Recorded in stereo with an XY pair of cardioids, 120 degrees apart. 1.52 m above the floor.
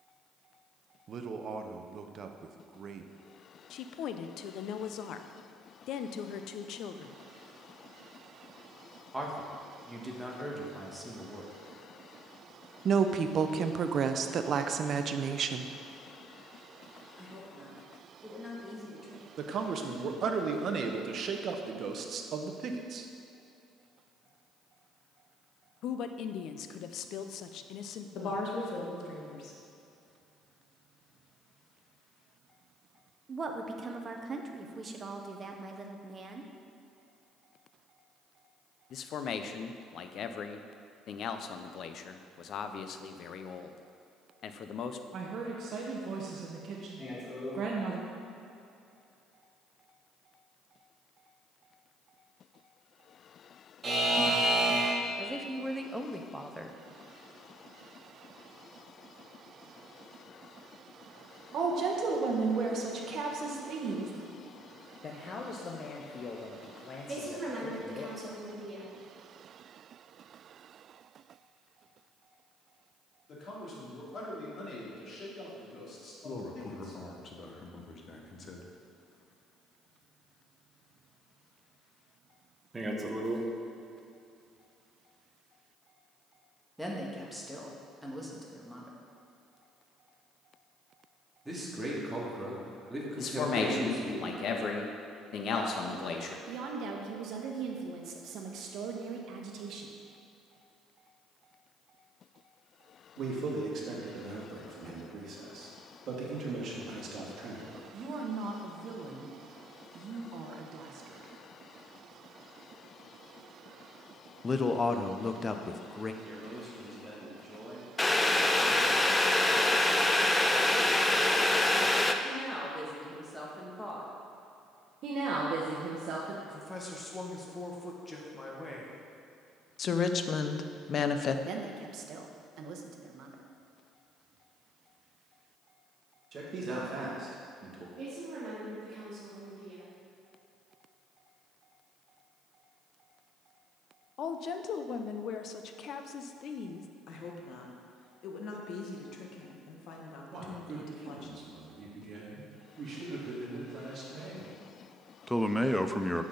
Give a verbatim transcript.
Little Otto looked up with great... She pointed to the Noah's Ark, then to her two children. Arthur, you did not urge it by a single word. No people can progress that lacks imagination. The congressmen were utterly unable to shake off the ghosts of the pickets. Who but Indians could have spilled such innocent... The bars were filled with rumors. What would become of our country if we should all do that, my little man? This formation, like everything else on the glacier, was obviously very old, and for the most part... I heard excited voices in the kitchen. And Grandmother... As if he were the only father. All gentlewomen wear such caps as these. Then how does the man feel when he glances at the remember the Council of India. The congressmen were utterly unable to shake off the ghosts. Laura put her arms about her mother's neck and said, I think that's a little... Then they kept still and listened to their mother. This great conqueror lived... This formation, like everything else on the glacier. Beyond doubt, he was under the influence of some extraordinary agitation. We fully expected an outbreak from him at recess, but the intermission iced off tranquilly. You are not a villain. You are a dastard. Little Otto looked up with great... He now busied himself in... The professor swung his four-foot jet my way. Sir Richmond manifest... Then they kept still and listened to their mother. Check these out fast, he told me. Mason remembered the Council of India. All gentlewomen wear such caps as these. I hope not. It would not be easy to trick him and find an opportunity to punch him. We began. We should have been in it last May. Ptolemaio from your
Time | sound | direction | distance
1.1 | a man speaking | 45° right | 0.8 m
3.7 | a woman speaking | 70° left | 0.6 m
9.1 | a man speaking | straight ahead | 1.7 m
12.8 | a woman speaking | 45° right | 0.7 m
17.2 | a woman speaking | 10° left | 2 m
19.4 | a man speaking | 50° right | 1.1 m
25.8 | a woman speaking | 65° left | 0.6 m
28.1 | a woman speaking | 70° left | 2 m
33.3 | a woman speaking | 30° right | 1.1 m
38.9 | a man speaking | 55° left | 0.7 m
45.1 | a woman speaking | 50° right | 1.1 m
47.0 | a man speaking | 25° left | 2 m
53.8 | a buzzer | 20° right | 3 m
55.2 | a woman speaking | straight ahead | 0.8 m
61.5 | a woman speaking | 50° right | 1.7 m
65.0 | a man speaking | 45° left | 0.9 m
67.1 | a woman speaking | 10° right | 3 m
73.3 | a man speaking | 45° left | 3.5 m
76.2 | a man speaking | 40° left | 1.5 m
82.7 | a man speaking | 20° right | 1.4 m
86.8 | a woman speaking | straight ahead | 1.8 m
91.5 | a man speaking | 5° right | 2.5 m
93.2 | a man speaking | 60° left | 1.3 m
96.5 | a woman speaking | 65° right | 1.6 m
103.2 | a man speaking | 50° right | 2.5 m
107.9 | a woman speaking | 50° right | 1.5 m
114.4 | a man speaking | 25° left | 0.6 m
116.2 | a man speaking | straight ahead | 3 m
118.0 | boiling | 15° left | 0.6 m
122.2 | a woman speaking | 5° left | 2 m
125.0 | a woman speaking | 65° right | 1.2 m
126.4 | a man speaking | 20° left | 1.8 m
129.8 | a woman speaking | 45° left | 0.7 m
131.4 | a woman speaking | 65° right | 1.3 m
136.3 | a man speaking | 40° right | 2.5 m
138.0 | a woman speaking | 60° right | 2.5 m
144.2 | a woman speaking | 55° left | 0.8 m
147.1 | a woman speaking | 70° left | 1.4 m
150.3 | a man speaking | 35° right | 3.5 m
155.3 | a man speaking | straight ahead | 0.6 m